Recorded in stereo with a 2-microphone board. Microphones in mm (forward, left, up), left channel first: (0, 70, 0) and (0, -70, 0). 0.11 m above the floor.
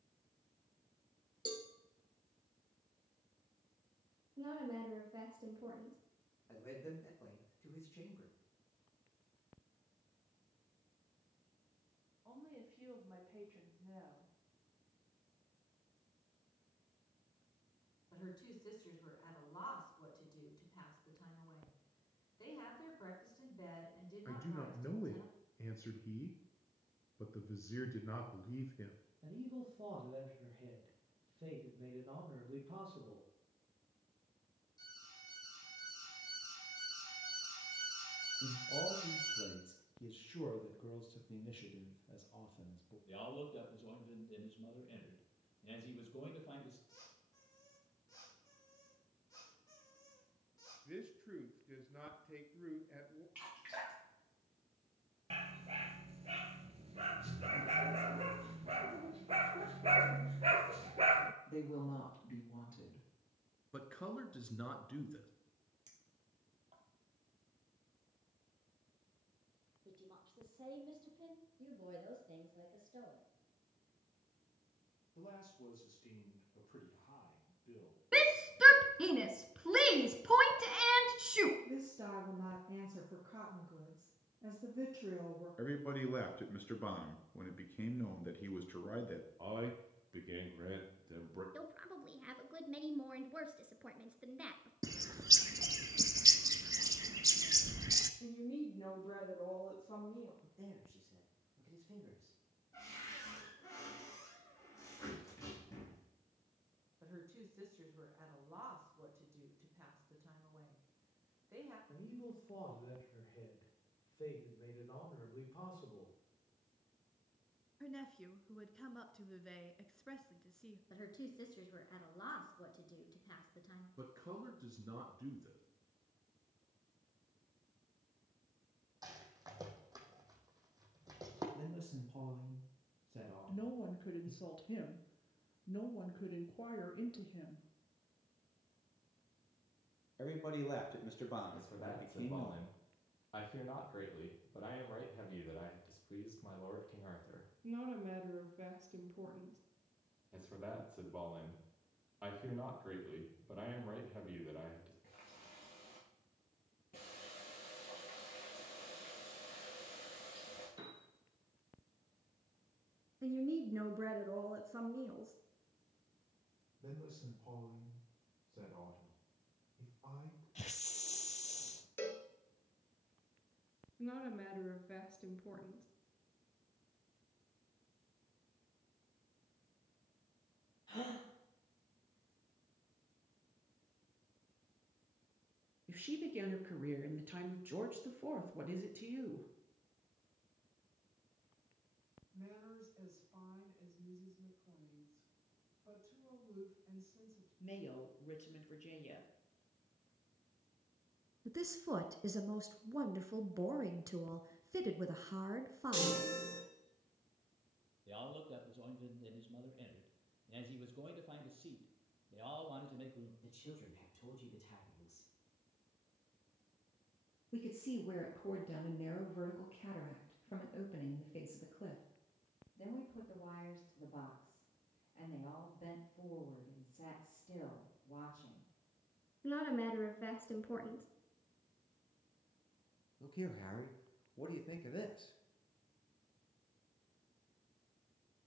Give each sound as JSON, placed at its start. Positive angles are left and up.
{"t": 1.4, "sound": "a cowbell", "side_deg": -35, "distance_m": 2.0}
{"t": 4.4, "sound": "a woman speaking", "side_deg": -30, "distance_m": 5.5}
{"t": 6.5, "sound": "a man speaking", "side_deg": 20, "distance_m": 6.0}
{"t": 12.2, "sound": "a woman speaking", "side_deg": -15, "distance_m": 6.0}
{"t": 18.1, "sound": "a woman speaking", "side_deg": 35, "distance_m": 6.5}
{"t": 24.2, "sound": "a man speaking", "side_deg": 20, "distance_m": 1.3}
{"t": 29.2, "sound": "a man speaking", "side_deg": -40, "distance_m": 4.0}
{"t": 34.8, "sound": "an alarm", "side_deg": 30, "distance_m": 6.5}
{"t": 38.4, "sound": "a man speaking", "side_deg": 40, "distance_m": 3.0}
{"t": 43.1, "sound": "a man speaking", "side_deg": 50, "distance_m": 3.5}
{"t": 46.9, "sound": "a squeak", "side_deg": 25, "distance_m": 6.0}
{"t": 50.9, "sound": "a man speaking", "side_deg": -5, "distance_m": 1.8}
{"t": 53.4, "sound": "dripping", "side_deg": -10, "distance_m": 7.0}
{"t": 55.3, "sound": "a dog barking", "side_deg": -45, "distance_m": 0.8}
{"t": 61.5, "sound": "a woman speaking", "side_deg": 65, "distance_m": 5.0}
{"t": 63.7, "sound": "a man speaking", "side_deg": 10, "distance_m": 1.5}
{"t": 65.9, "sound": "a clink", "side_deg": -60, "distance_m": 1.8}
{"t": 69.8, "sound": "a woman speaking", "side_deg": -30, "distance_m": 3.0}
{"t": 71.6, "sound": "a woman speaking", "side_deg": -70, "distance_m": 4.0}
{"t": 75.2, "sound": "a man speaking", "side_deg": 70, "distance_m": 4.5}
{"t": 78.1, "sound": "a shout", "side_deg": -5, "distance_m": 1.1}
{"t": 81.7, "sound": "a woman speaking", "side_deg": -25, "distance_m": 2.0}
{"t": 85.6, "sound": "a man speaking", "side_deg": 15, "distance_m": 1.5}
{"t": 89.4, "sound": "a man speaking", "side_deg": -30, "distance_m": 1.9}
{"t": 91.5, "sound": "a woman speaking", "side_deg": -10, "distance_m": 1.2}
{"t": 94.8, "sound": "a bird", "side_deg": -25, "distance_m": 0.6}
{"t": 98.2, "sound": "a woman speaking", "side_deg": 40, "distance_m": 6.5}
{"t": 100.4, "sound": "a man speaking", "side_deg": -20, "distance_m": 4.5}
{"t": 102.7, "sound": "a cupboard door", "side_deg": 25, "distance_m": 6.0}
{"t": 107.0, "sound": "a woman speaking", "side_deg": -20, "distance_m": 4.5}
{"t": 111.9, "sound": "a man speaking", "side_deg": 35, "distance_m": 6.0}
{"t": 117.8, "sound": "a woman speaking", "side_deg": 5, "distance_m": 1.1}
{"t": 120.9, "sound": "a woman speaking", "side_deg": 30, "distance_m": 1.7}
{"t": 124.0, "sound": "a man speaking", "side_deg": -25, "distance_m": 1.6}
{"t": 129.0, "sound": "a rattle", "side_deg": -25, "distance_m": 2.0}
{"t": 131.6, "sound": "a man speaking", "side_deg": -50, "distance_m": 2.5}
{"t": 133.5, "sound": "a woman speaking", "side_deg": 35, "distance_m": 1.6}
{"t": 140.2, "sound": "a man speaking", "side_deg": 25, "distance_m": 2.5}
{"t": 141.5, "sound": "a man speaking", "side_deg": 40, "distance_m": 4.0}
{"t": 147.6, "sound": "a woman speaking", "side_deg": -55, "distance_m": 2.5}
{"t": 150.3, "sound": "a man speaking", "side_deg": -10, "distance_m": 4.0}
{"t": 155.0, "sound": "a running tap", "side_deg": 80, "distance_m": 5.5}
{"t": 160.8, "sound": "a piano", "side_deg": -30, "distance_m": 3.0}
{"t": 163.2, "sound": "a woman speaking", "side_deg": -20, "distance_m": 1.2}
{"t": 166.8, "sound": "a man speaking", "side_deg": -35, "distance_m": 5.5}
{"t": 170.6, "sound": "a hiss", "side_deg": 55, "distance_m": 0.6}
{"t": 172.0, "sound": "a cowbell", "side_deg": 15, "distance_m": 1.4}
{"t": 174.0, "sound": "a woman speaking", "side_deg": 5, "distance_m": 1.8}
{"t": 180.9, "sound": "a gasp", "side_deg": 35, "distance_m": 7.5}
{"t": 185.9, "sound": "a woman speaking", "side_deg": -15, "distance_m": 2.5}
{"t": 192.3, "sound": "a woman speaking", "side_deg": -20, "distance_m": 7.0}
{"t": 197.6, "sound": "a woman speaking", "side_deg": 55, "distance_m": 2.5}
{"t": 201.4, "sound": "a woman speaking", "side_deg": -20, "distance_m": 1.1}
{"t": 205.9, "sound": "a chime", "side_deg": 35, "distance_m": 5.5}
{"t": 208.1, "sound": "a man speaking", "side_deg": -40, "distance_m": 2.5}
{"t": 213.4, "sound": "a woman speaking", "side_deg": 55, "distance_m": 6.0}
{"t": 217.5, "sound": "a woman speaking", "side_deg": 45, "distance_m": 2.0}
{"t": 222.8, "sound": "a woman speaking", "side_deg": 70, "distance_m": 5.5}
{"t": 229.4, "sound": "a woman speaking", "side_deg": 15, "distance_m": 1.5}
{"t": 233.2, "sound": "a man speaking", "side_deg": 40, "distance_m": 1.6}